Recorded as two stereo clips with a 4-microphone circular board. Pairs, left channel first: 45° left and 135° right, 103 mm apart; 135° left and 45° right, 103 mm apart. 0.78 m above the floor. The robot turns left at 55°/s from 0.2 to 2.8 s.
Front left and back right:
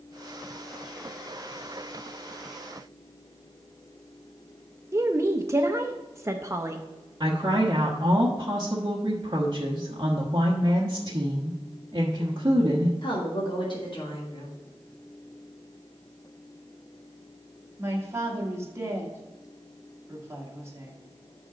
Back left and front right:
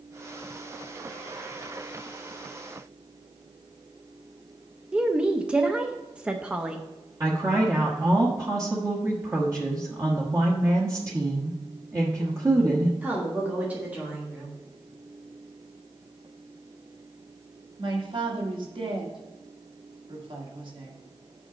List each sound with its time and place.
4.9 s a woman speaking: 115° right, 0.5 m
7.2 s a woman speaking: 100° right, 1.1 m
13.0 s a woman speaking: 25° left, 1.6 m
17.8 s a man speaking: 75° right, 1.7 m